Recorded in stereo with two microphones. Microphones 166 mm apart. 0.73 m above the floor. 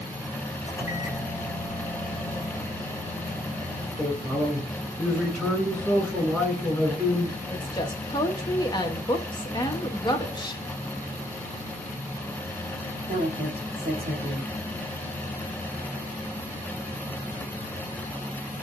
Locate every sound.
0.7 s a microwave: 15° right (ahead or behind), 2 m
4.0 s a man speaking: 5° right (ahead or behind), 4.5 m
7.5 s a woman speaking: 25° left (ahead or behind), 1.1 m
13.1 s a woman speaking: 65° right (ahead or behind), 1.7 m